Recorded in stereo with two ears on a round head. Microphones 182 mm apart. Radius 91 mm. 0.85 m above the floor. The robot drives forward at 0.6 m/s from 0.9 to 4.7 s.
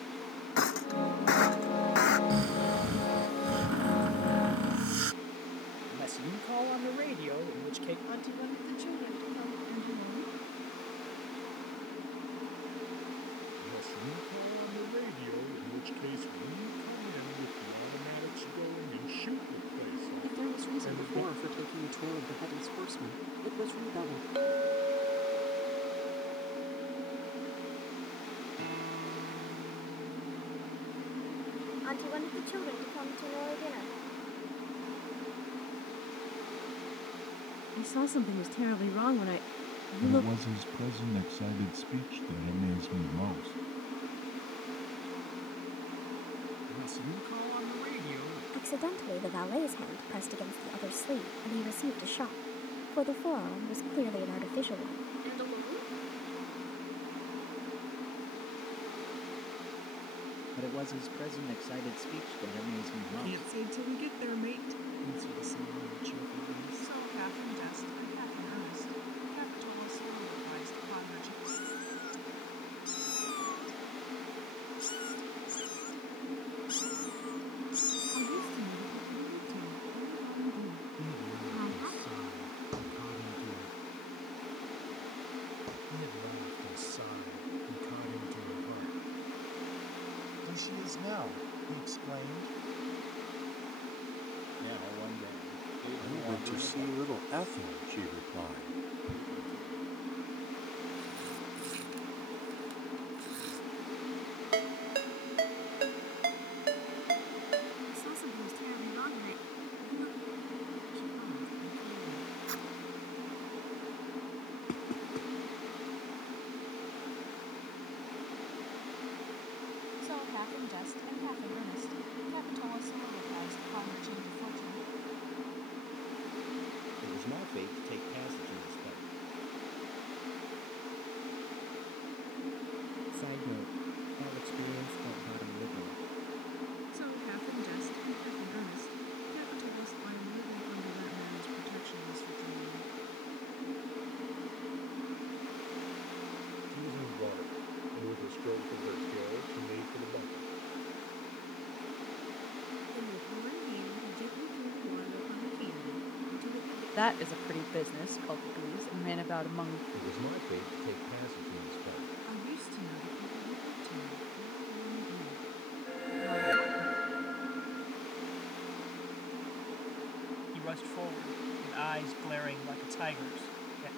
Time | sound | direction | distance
0.6 | breaking glass | 65° left (ahead or behind) | ?
2.3 | snoring | 70° right (ahead or behind) | ?
5.9 | a man speaking | 40° right (ahead or behind) | ?
8.1 | a woman speaking | 40° left (ahead or behind) | ?
9.7 | a woman speaking | 50° right (ahead or behind) | ?
13.6 | a man speaking | 75° right (ahead or behind) | ?
20.2 | a woman speaking | 25° right (ahead or behind) | ?
24.4 | a clink | 30° right (ahead or behind) | ?
28.6 | a guitar | 55° right (ahead or behind) | ?
31.8 | a woman speaking | 10° left (ahead or behind) | ?
37.8 | a woman speaking | 60° left (ahead or behind) | ?
40.0 | a man speaking | 35° right (ahead or behind) | ?
46.7 | a man speaking | 50° right (ahead or behind) | ?
48.5 | a woman speaking | 10° left (ahead or behind) | ?
55.2 | a woman speaking | 60° right (ahead or behind) | ?
60.5 | a man speaking | 5° left (ahead or behind) | ?
63.1 | a woman speaking | 35° right (ahead or behind) | ?
66.8 | a woman speaking | 75° right (ahead or behind) | ?
71.4 | a cat meowing | 25° left (ahead or behind) | ?
78.1 | a woman speaking | 85° right | ?
81.0 | a man speaking | 10° right (ahead or behind) | ?
82.7 | a thud | 20° right (ahead or behind) | ?
85.9 | a man speaking | 60° right (ahead or behind) | ?
90.5 | a man speaking | 20° right (ahead or behind) | ?
94.6 | a man speaking | 20° right (ahead or behind) | ?
96.0 | a man speaking | 15° right (ahead or behind) | ?
99.1 | tearing paper | 65° right (ahead or behind) | ?
104.5 | a ringtone | 50° right (ahead or behind) | ?
107.9 | a woman speaking | 55° right (ahead or behind) | ?
112.5 | a zipper | 65° right (ahead or behind) | ?
114.7 | knocking | 40° left (ahead or behind) | ?
120.0 | a woman speaking | 20° right (ahead or behind) | ?
127.0 | a man speaking | 40° right (ahead or behind) | ?
133.1 | a man speaking | 30° right (ahead or behind) | ?
136.9 | a woman speaking | 80° right | ?
140.0 | a woman speaking | 85° right | ?
146.7 | a man speaking | 55° right (ahead or behind) | ?
152.9 | a woman speaking | 45° right (ahead or behind) | ?
157.0 | a woman speaking | 5° left (ahead or behind) | ?
159.9 | a man speaking | 75° right (ahead or behind) | ?
162.3 | a woman speaking | 80° right | ?
165.9 | a whoosh | centre (ahead or behind) | ?
170.5 | a man speaking | centre (ahead or behind) | ?